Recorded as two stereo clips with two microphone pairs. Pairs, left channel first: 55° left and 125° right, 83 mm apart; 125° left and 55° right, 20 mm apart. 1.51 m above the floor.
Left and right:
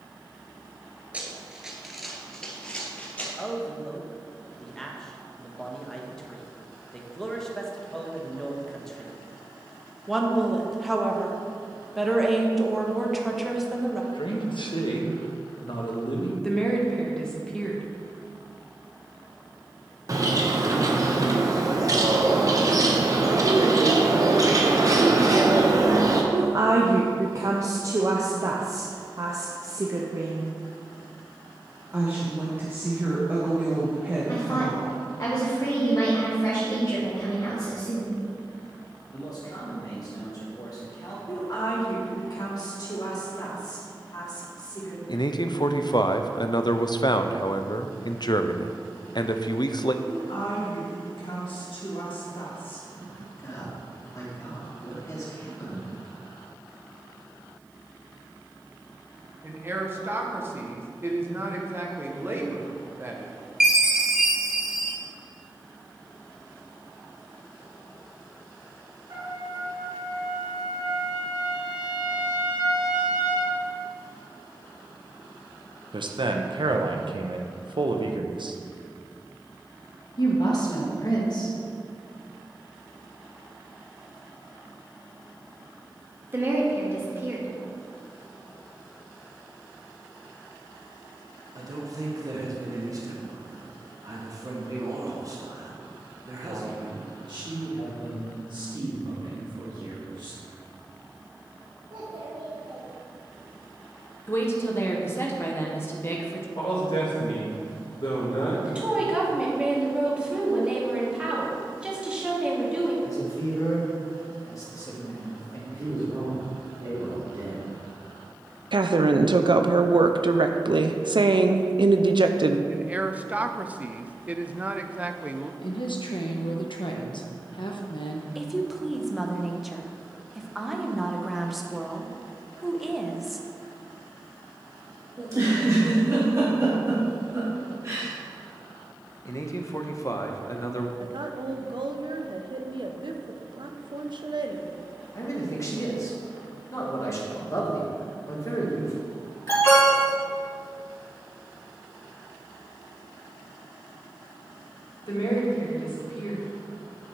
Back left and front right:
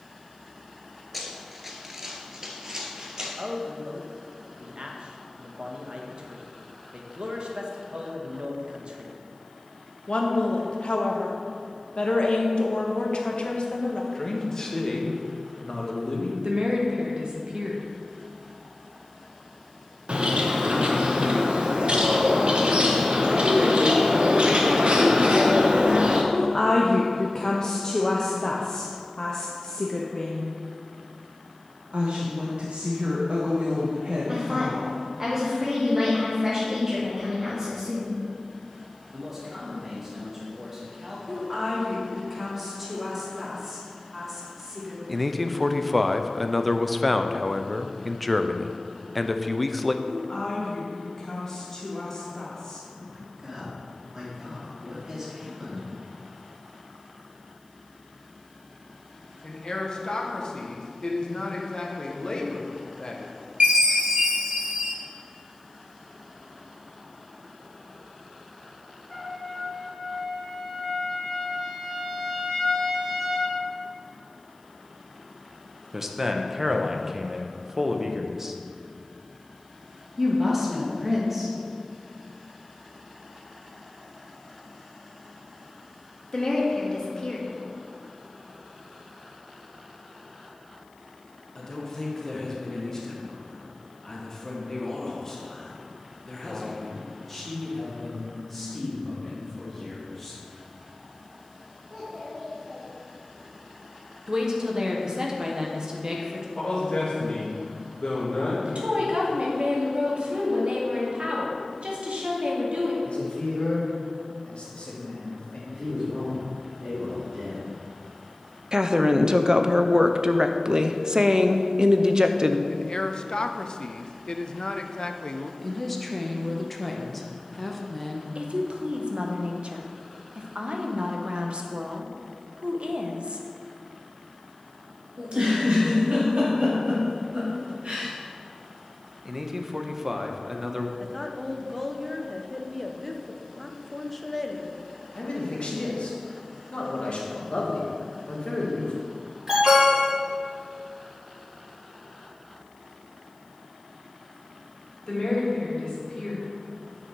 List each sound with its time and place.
1.1 s running footsteps: 155° right, 1.5 m; by 3.3 s 10° right, 2 m
3.4 s a man speaking: 25° right, 1.2 m
10.1 s a woman speaking: 150° left, 1.2 m
14.1 s a man speaking: 65° left, 1.3 m
16.4 s a woman speaking: 20° right, 1.2 m
20.1 s a bird: 75° right, 1.0 m
26.3 s a woman speaking: 175° right, 0.7 m
31.9 s a woman speaking: 55° right, 1.1 m
34.3 s a woman speaking: 10° left, 1.7 m
39.1 s a man speaking: 20° left, 1.7 m
41.3 s a woman speaking: 20° left, 3 m
45.1 s a man speaking: 35° left, 0.5 m
50.0 s a woman speaking: 60° left, 2.5 m
52.9 s a man speaking: 10° left, 3 m
59.4 s a man speaking: 175° left, 1.3 m
63.6 s a chime: 40° right, 1.7 m
69.1 s a trumpet: 150° right, 2.5 m
75.9 s a man speaking: 125° right, 0.8 m
80.2 s a woman speaking: 25° left, 2 m
86.3 s a woman speaking: 175° left, 1.6 m
91.5 s a man speaking: 170° right, 1.3 m
96.4 s a man speaking: 145° right, 2.5 m
101.9 s a child speaking: 110° right, 2 m
104.3 s a woman speaking: straight ahead, 1.3 m
106.5 s a man speaking: 85° left, 1.8 m
108.7 s a woman speaking: 45° right, 2 m
113.0 s a man speaking: 105° left, 2.5 m
115.7 s a man speaking: 95° right, 3 m
118.7 s a woman speaking: 105° right, 0.6 m
122.7 s a man speaking: 165° left, 0.5 m
125.6 s a woman speaking: 45° left, 1.1 m
128.3 s a woman speaking: 35° right, 1.0 m
135.2 s a giggle: 70° right, 2.5 m
139.2 s a man speaking: 15° left, 0.8 m
141.0 s a woman speaking: 145° right, 0.8 m
145.2 s a man speaking: 110° left, 1.8 m
149.5 s an alarm: straight ahead, 3.5 m
155.1 s a woman speaking: 85° left, 3 m